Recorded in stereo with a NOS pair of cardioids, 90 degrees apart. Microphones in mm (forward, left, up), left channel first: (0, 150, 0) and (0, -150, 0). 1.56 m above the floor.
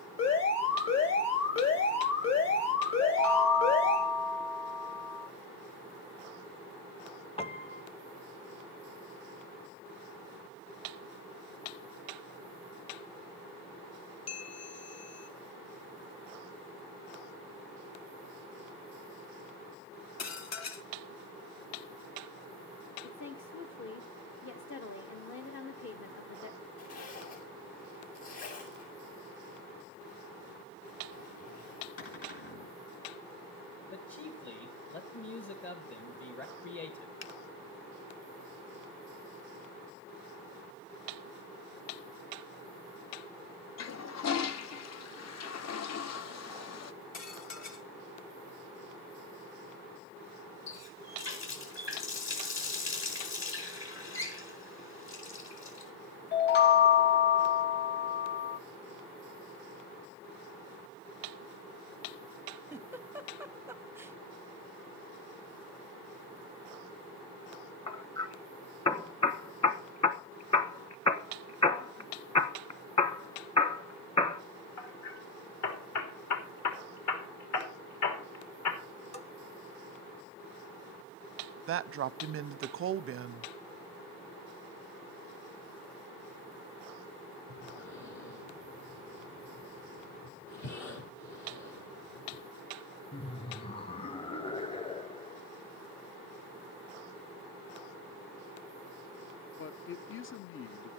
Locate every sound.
0.2 s an alarm: 55° left, 5 m
3.0 s a chime: 70° left, 3.5 m
7.4 s a piano: 20° left, 1.0 m
14.3 s a bell: 60° left, 1.6 m
20.2 s dishes clattering: 65° left, 2.0 m
23.0 s a woman speaking: 45° left, 1.1 m
26.8 s a zipper: 55° left, 7.5 m
32.0 s a cupboard door: 50° left, 5.5 m
33.9 s a man speaking: 40° left, 1.7 m
37.2 s a finger snap: 60° left, 1.2 m
43.8 s a toilet flushing: 60° left, 0.8 m
47.1 s dishes clattering: 60° left, 2 m
50.7 s a running tap: 45° left, 4.5 m
56.3 s a chime: 35° left, 0.6 m
62.7 s a giggle: 10° right, 0.6 m
67.9 s hammering: 20° left, 1.2 m
74.8 s hammering: 60° left, 3.5 m
79.1 s a bell: 20° left, 1.2 m
81.7 s a man speaking: 50° right, 0.6 m
87.5 s breathing: 65° left, 4 m
93.1 s laughter: 20° left, 0.9 m
99.6 s a man speaking: 45° left, 0.7 m